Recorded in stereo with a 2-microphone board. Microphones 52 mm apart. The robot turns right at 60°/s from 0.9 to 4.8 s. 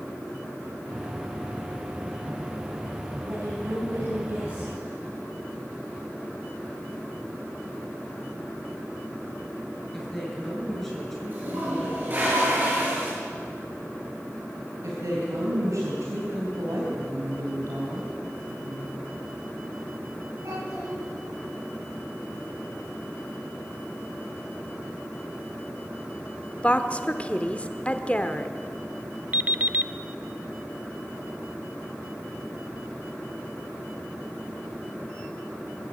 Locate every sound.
3.3 s a woman speaking: 135° right, 8 m; by 4.7 s 50° right, 8 m
9.9 s a woman speaking: 5° left (ahead or behind), 7 m
11.3 s a toilet flushing: 35° right (ahead or behind), 7.5 m
14.8 s a woman speaking: 70° right (ahead or behind), 4 m
20.4 s a child speaking: 60° right (ahead or behind), 9.5 m
26.6 s a woman speaking: 25° left (ahead or behind), 1.2 m
29.3 s an alarm clock: 35° right (ahead or behind), 0.6 m